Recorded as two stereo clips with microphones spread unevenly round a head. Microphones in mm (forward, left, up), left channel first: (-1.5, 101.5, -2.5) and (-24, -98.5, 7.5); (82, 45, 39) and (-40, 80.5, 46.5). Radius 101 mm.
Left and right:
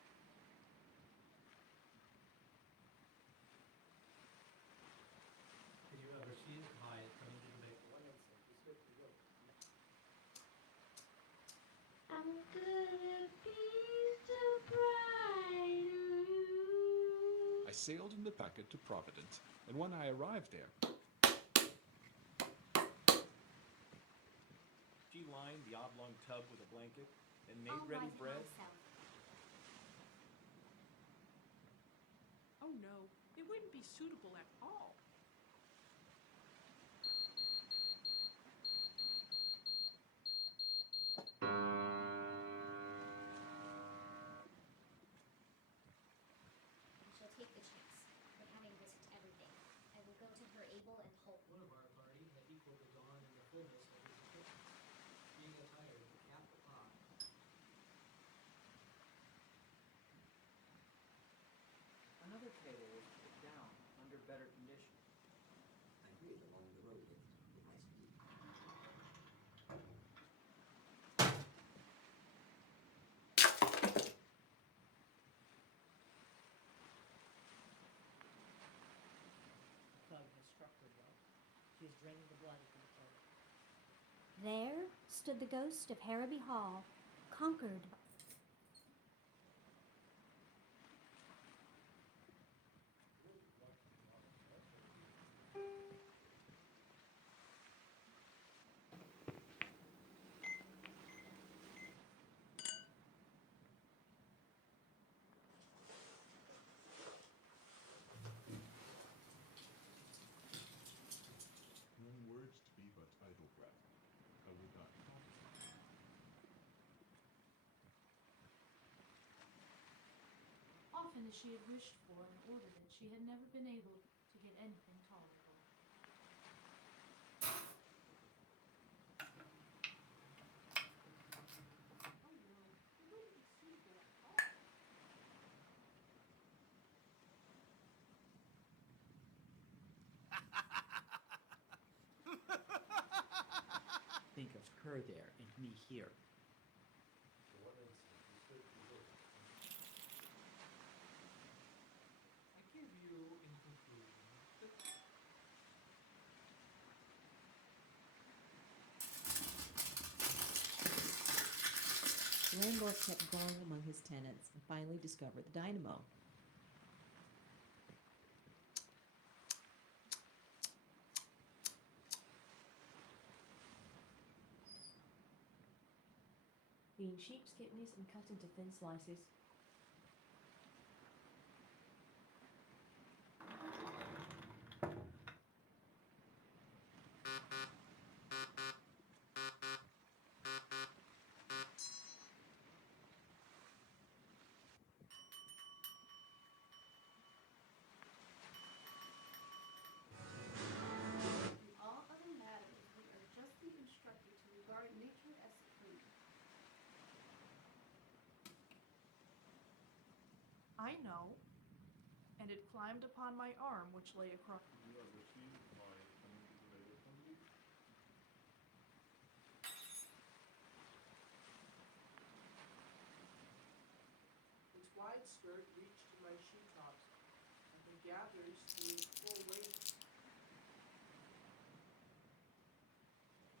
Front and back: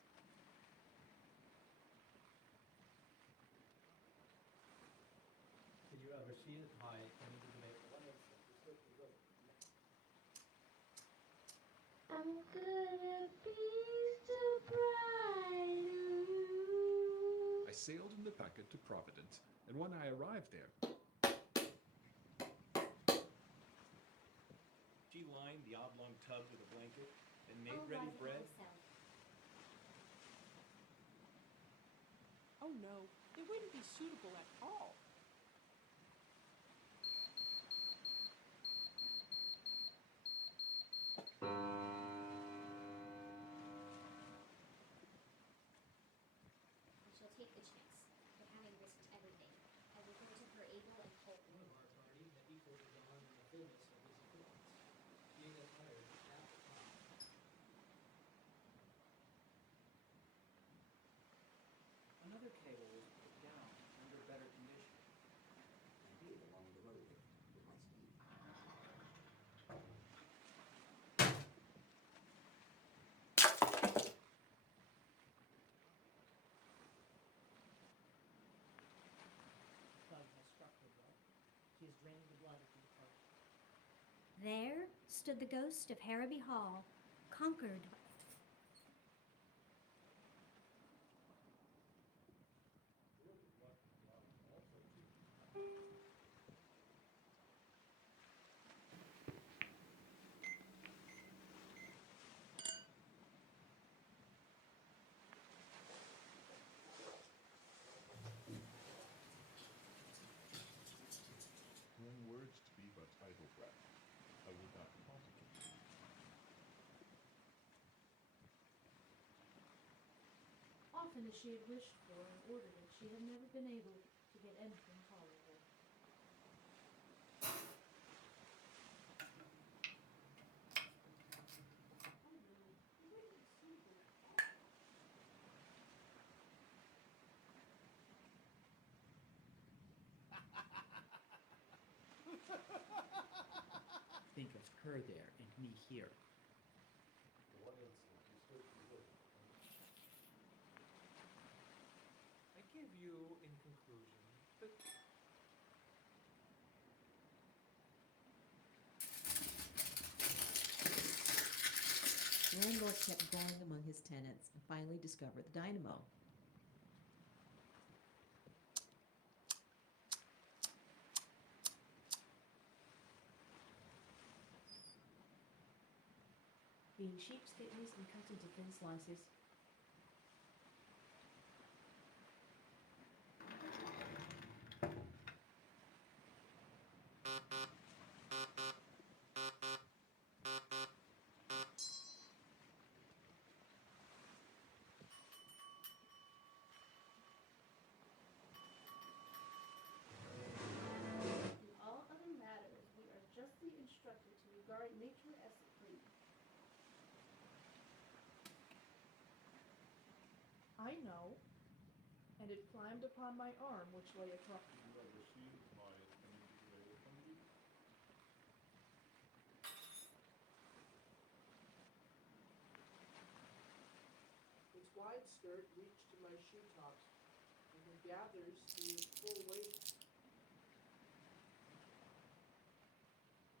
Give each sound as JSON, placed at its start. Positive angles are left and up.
{"t": 5.9, "sound": "a man speaking", "azimuth_deg": -115, "distance_m": 5.5}
{"t": 7.8, "sound": "a man speaking", "azimuth_deg": -120, "distance_m": 5.0}
{"t": 9.6, "sound": "ticking", "azimuth_deg": 145, "distance_m": 4.0}
{"t": 12.1, "sound": "singing", "azimuth_deg": 100, "distance_m": 0.6}
{"t": 17.6, "sound": "a man speaking", "azimuth_deg": -160, "distance_m": 0.6}
{"t": 20.8, "sound": "hammering", "azimuth_deg": -95, "distance_m": 0.7}
{"t": 25.1, "sound": "a man speaking", "azimuth_deg": 165, "distance_m": 1.2}
{"t": 27.7, "sound": "a woman speaking", "azimuth_deg": -75, "distance_m": 1.5}
{"t": 32.6, "sound": "a woman speaking", "azimuth_deg": 110, "distance_m": 0.7}
{"t": 37.0, "sound": "an alarm clock", "azimuth_deg": 15, "distance_m": 0.5}
{"t": 41.4, "sound": "a piano", "azimuth_deg": -95, "distance_m": 1.3}
{"t": 47.0, "sound": "a woman speaking", "azimuth_deg": -155, "distance_m": 3.5}
{"t": 51.5, "sound": "a man speaking", "azimuth_deg": -70, "distance_m": 5.0}
{"t": 57.2, "sound": "a squeak", "azimuth_deg": -65, "distance_m": 1.4}
{"t": 62.2, "sound": "a man speaking", "azimuth_deg": 165, "distance_m": 3.0}
{"t": 66.0, "sound": "a man speaking", "azimuth_deg": -120, "distance_m": 5.0}
{"t": 68.2, "sound": "a sliding door", "azimuth_deg": -100, "distance_m": 5.5}
{"t": 71.2, "sound": "a door slam", "azimuth_deg": -20, "distance_m": 1.3}
{"t": 73.4, "sound": "breaking glass", "azimuth_deg": 55, "distance_m": 1.1}
{"t": 79.9, "sound": "a man speaking", "azimuth_deg": -150, "distance_m": 1.0}
{"t": 84.4, "sound": "a woman speaking", "azimuth_deg": -25, "distance_m": 0.7}
{"t": 88.0, "sound": "keys jangling", "azimuth_deg": -145, "distance_m": 3.0}
{"t": 93.2, "sound": "a man speaking", "azimuth_deg": -120, "distance_m": 5.5}
{"t": 95.5, "sound": "a piano", "azimuth_deg": 170, "distance_m": 3.5}
{"t": 98.9, "sound": "a microwave", "azimuth_deg": 170, "distance_m": 0.5}
{"t": 102.6, "sound": "a clink", "azimuth_deg": 110, "distance_m": 0.9}
{"t": 105.5, "sound": "footsteps", "azimuth_deg": -150, "distance_m": 3.5}
{"t": 108.1, "sound": "running footsteps", "azimuth_deg": -110, "distance_m": 5.5}
{"t": 112.0, "sound": "a man speaking", "azimuth_deg": 45, "distance_m": 0.9}
{"t": 115.5, "sound": "a clink", "azimuth_deg": -175, "distance_m": 2.5}
{"t": 120.9, "sound": "a woman speaking", "azimuth_deg": -100, "distance_m": 2.5}
{"t": 127.4, "sound": "a hiss", "azimuth_deg": -125, "distance_m": 3.0}
{"t": 129.2, "sound": "chopping", "azimuth_deg": 180, "distance_m": 1.3}
{"t": 132.2, "sound": "a woman speaking", "azimuth_deg": -20, "distance_m": 1.9}
{"t": 134.4, "sound": "tapping", "azimuth_deg": 155, "distance_m": 0.7}
{"t": 140.3, "sound": "laughter", "azimuth_deg": -85, "distance_m": 0.5}
{"t": 144.4, "sound": "a man speaking", "azimuth_deg": -5, "distance_m": 0.9}
{"t": 147.5, "sound": "a man speaking", "azimuth_deg": -130, "distance_m": 6.0}
{"t": 149.6, "sound": "keys jangling", "azimuth_deg": -85, "distance_m": 0.8}
{"t": 152.6, "sound": "a man speaking", "azimuth_deg": 65, "distance_m": 2.0}
{"t": 154.8, "sound": "a clink", "azimuth_deg": -100, "distance_m": 2.5}
{"t": 159.0, "sound": "crumpling", "azimuth_deg": -20, "distance_m": 1.7}
{"t": 162.5, "sound": "a woman speaking", "azimuth_deg": -35, "distance_m": 0.7}
{"t": 168.8, "sound": "ticking", "azimuth_deg": 115, "distance_m": 0.7}
{"t": 173.6, "sound": "a squeak", "azimuth_deg": -115, "distance_m": 3.5}
{"t": 177.0, "sound": "a woman speaking", "azimuth_deg": 0, "distance_m": 1.2}
{"t": 183.4, "sound": "a sliding door", "azimuth_deg": -15, "distance_m": 0.7}
{"t": 187.2, "sound": "an alarm", "azimuth_deg": 125, "distance_m": 0.9}
{"t": 191.8, "sound": "a bell", "azimuth_deg": 75, "distance_m": 1.8}
{"t": 195.1, "sound": "a doorbell", "azimuth_deg": -135, "distance_m": 3.5}
{"t": 200.1, "sound": "singing", "azimuth_deg": -115, "distance_m": 1.7}
{"t": 201.6, "sound": "a woman speaking", "azimuth_deg": -80, "distance_m": 4.0}
{"t": 208.4, "sound": "crushing", "azimuth_deg": 70, "distance_m": 1.9}
{"t": 210.8, "sound": "a woman speaking", "azimuth_deg": -85, "distance_m": 1.0}
{"t": 214.7, "sound": "a man speaking", "azimuth_deg": 135, "distance_m": 2.5}
{"t": 219.6, "sound": "cutlery clinking", "azimuth_deg": -145, "distance_m": 4.0}
{"t": 224.7, "sound": "a woman speaking", "azimuth_deg": -90, "distance_m": 5.0}
{"t": 228.7, "sound": "crumpling", "azimuth_deg": 140, "distance_m": 0.7}